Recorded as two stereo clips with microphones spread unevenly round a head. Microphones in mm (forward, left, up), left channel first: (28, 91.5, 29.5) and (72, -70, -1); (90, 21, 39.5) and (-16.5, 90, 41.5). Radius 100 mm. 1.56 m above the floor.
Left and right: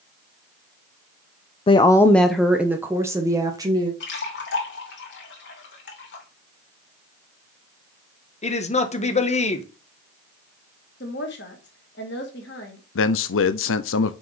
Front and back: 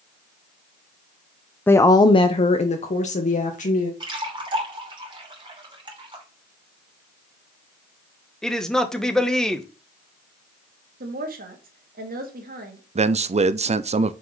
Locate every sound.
1.7 s a woman speaking: 45° left, 0.6 m; by 3.9 s 5° right, 1.9 m
4.0 s a splash: 95° left, 2.5 m
8.4 s a man speaking: 55° left, 1.4 m
11.0 s a woman speaking: 145° left, 2 m
12.9 s a man speaking: 110° left, 0.6 m